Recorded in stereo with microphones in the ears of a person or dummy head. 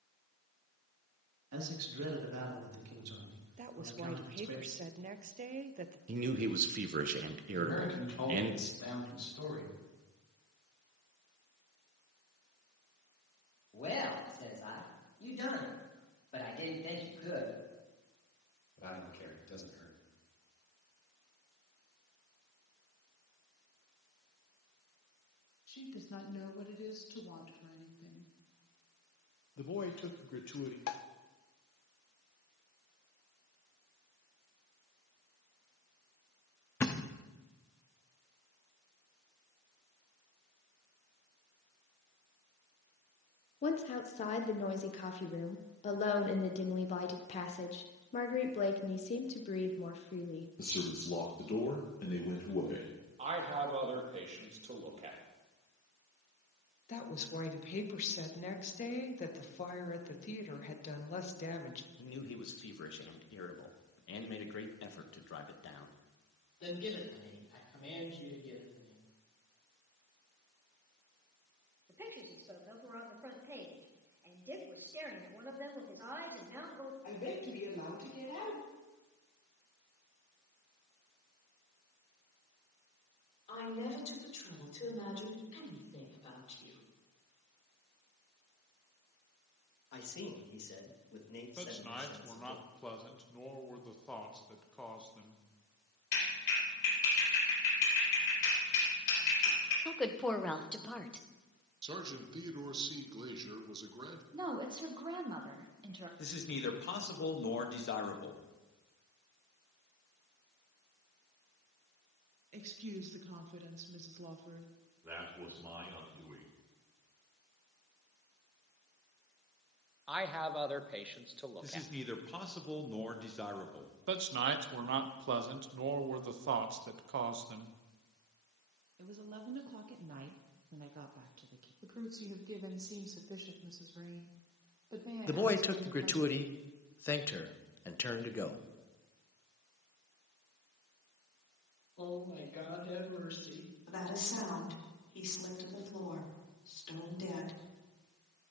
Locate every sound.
1.5 s a man speaking: 80° right, 2 m
3.6 s a woman speaking: 35° right (ahead or behind), 0.5 m
6.1 s a man speaking: 40° right (ahead or behind), 0.6 m
7.5 s a man speaking: 80° left, 4 m
13.7 s a man speaking: 35° left (ahead or behind), 2 m
18.8 s a man speaking: 50° left (ahead or behind), 5 m
25.7 s a woman speaking: 65° left (ahead or behind), 1.3 m
29.6 s a man speaking: 55° left (ahead or behind), 0.6 m
30.9 s a pop: 70° left (ahead or behind), 0.6 m
36.8 s a thud: 10° left (ahead or behind), 0.6 m
43.6 s a woman speaking: 35° left (ahead or behind), 0.6 m
50.6 s a man speaking: 40° left (ahead or behind), 1.2 m
53.2 s a man speaking: 30° right (ahead or behind), 1.7 m
56.9 s a woman speaking: 35° left (ahead or behind), 1.3 m
62.0 s a man speaking: 65° left (ahead or behind), 0.9 m
66.6 s a man speaking: 60° left (ahead or behind), 3.5 m
71.9 s a woman speaking: 15° right (ahead or behind), 1.7 m
77.0 s a woman speaking: 40° left (ahead or behind), 4 m
83.5 s a woman speaking: 35° left (ahead or behind), 5 m
89.9 s a man speaking: 50° left (ahead or behind), 1.6 m
91.6 s a man speaking: 5° left (ahead or behind), 0.8 m
96.1 s a clap: 55° left (ahead or behind), 5.5 m
99.8 s a woman speaking: 5° left (ahead or behind), 0.7 m
101.8 s a man speaking: 20° right (ahead or behind), 0.9 m
104.3 s a woman speaking: 20° right (ahead or behind), 0.9 m
106.2 s a man speaking: 50° left (ahead or behind), 1.1 m
112.5 s a woman speaking: 35° right (ahead or behind), 1.0 m
115.0 s a man speaking: 15° right (ahead or behind), 2.5 m
120.1 s a man speaking: 5° right (ahead or behind), 0.6 m
121.6 s a man speaking: centre (ahead or behind), 0.6 m
124.1 s a man speaking: 55° right (ahead or behind), 0.6 m
129.0 s a woman speaking: 40° right (ahead or behind), 0.6 m
131.8 s a woman speaking: 20° right (ahead or behind), 1.0 m
135.3 s a man speaking: 15° left (ahead or behind), 0.6 m
142.0 s a woman speaking: 60° left (ahead or behind), 4.5 m
143.9 s a woman speaking: 60° left (ahead or behind), 3 m